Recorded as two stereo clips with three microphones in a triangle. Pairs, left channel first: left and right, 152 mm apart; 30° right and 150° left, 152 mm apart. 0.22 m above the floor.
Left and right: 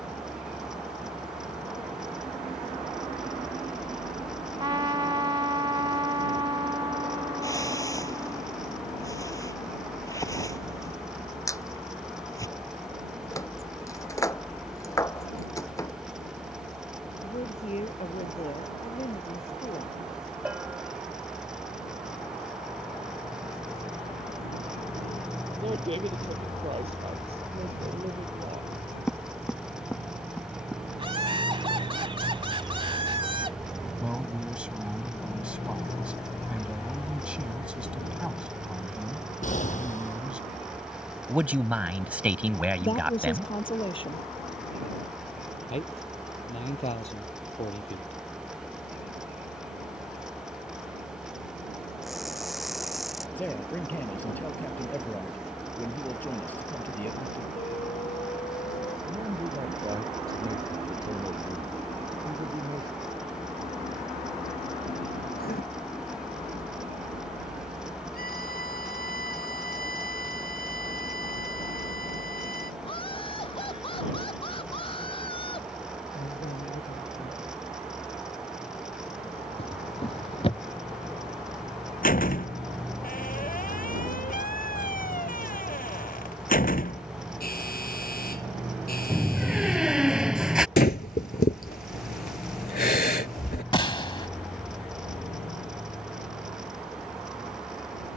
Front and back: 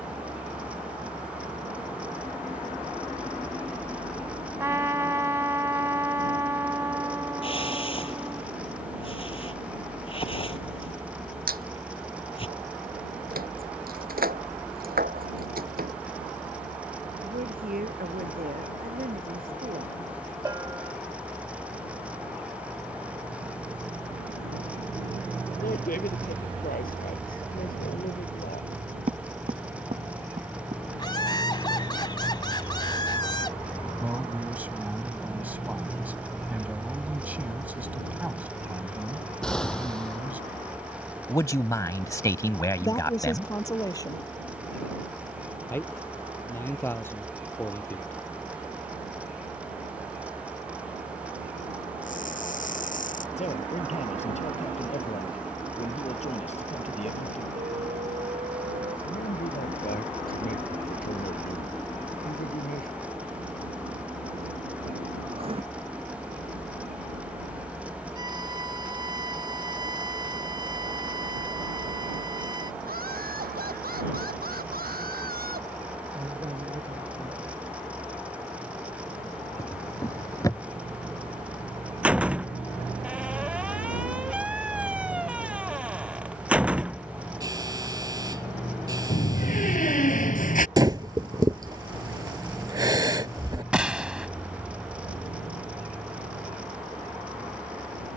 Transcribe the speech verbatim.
Here, a word there, a limousine school. Lord David accepted Christ by the sacrament of the living God. Well, we are surrounded by spies, and our only chance is to pounce upon him. Would you mind stating where you that got was them? His consolation. Height, nine thousand forty feet. Sarah, bring candles and tell Captain Everard when he will join us to come to the Atlantic. Men do not fight to make the fraternal room. He will be missed.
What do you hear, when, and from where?
4.6 s a trumpet: 140° right
7.4 s a whoosh: 20° left
11.5 s a squeak: 160° left
17.2 s a woman speaking: 135° left
20.4 s a bell: 160° right
25.6 s a woman speaking: 40° right
28.7 s knocking: 165° left
31.0 s laughter: 70° right
34.0 s a man speaking: 155° right
39.4 s an explosion: 55° left
41.3 s a man speaking: 25° right
42.8 s a woman speaking: 35° left
45.7 s a man speaking: 45° left
52.0 s crushing: straight ahead
53.4 s a man speaking: 10° left
57.6 s an alarm: 120° left
59.1 s a man speaking: 25° right
65.3 s writing: 100° left
68.2 s a violin: 90° left
72.8 s laughter: 145° left
76.1 s a man speaking: 85° left
79.6 s a drawer: 40° left
82.0 s a door slam: 70° left
87.4 s an alarm: 85° left
89.1 s a door slam: 5° right
90.8 s breathing: 90° left
93.7 s a gunshot: 75° left